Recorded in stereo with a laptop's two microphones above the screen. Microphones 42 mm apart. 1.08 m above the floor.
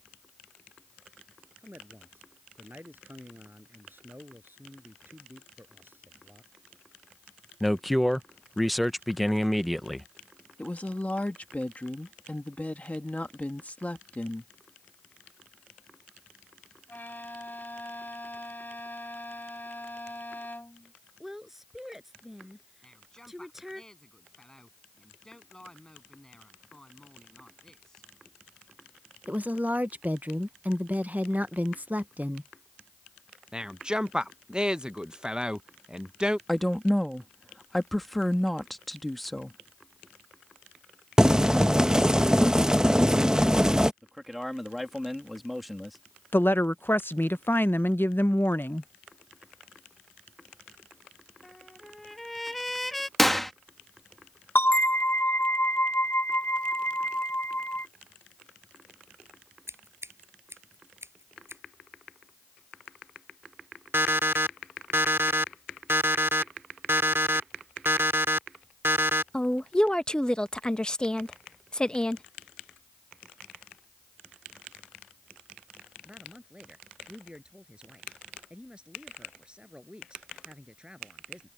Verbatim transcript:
Come at once. The night is coming on, and the snow will soon be too deep for us to block. No cure. Research beginning immediately. It was a large bedroom, and the bed had not been slept in. Well, spirits then. Now, jump to return. There's a good fellow, and don't lie moping there on a fine morning like this. It was a large bedroom, and the bed had not been slept in. Now jump up, there's a good fellow, and don't... I don't know. I prefer not to do so. The crooked arm of the rifleman was motionless. The letter requested me to find them and give them warning. Too little to understand, said Anne. About a month later, Bluebeard told his wife that he must leave her for several weeks, having to travel on business.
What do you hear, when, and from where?
1.6 s a man speaking: 55° right (ahead or behind)
7.6 s a man speaking: centre (ahead or behind)
10.6 s a woman speaking: 40° left (ahead or behind)
16.9 s a violin: 45° left (ahead or behind)
21.2 s a woman speaking: 5° right (ahead or behind)
22.8 s a man speaking: 15° left (ahead or behind)
29.3 s a woman speaking: 40° right (ahead or behind)
33.5 s a man speaking: 20° right (ahead or behind)
36.5 s a woman speaking: 5° left (ahead or behind)
41.2 s boiling: 15° right (ahead or behind)
44.0 s a man speaking: centre (ahead or behind)
46.3 s a woman speaking: 55° left (ahead or behind)
51.4 s a trumpet: 5° left (ahead or behind)
53.2 s a gunshot: 5° left (ahead or behind)
54.5 s a bell: 60° left (ahead or behind)
59.7 s scissors: 85° right
63.9 s an alarm clock: 65° right (ahead or behind)
69.3 s a woman speaking: 20° left (ahead or behind)
76.0 s a man speaking: 25° right (ahead or behind)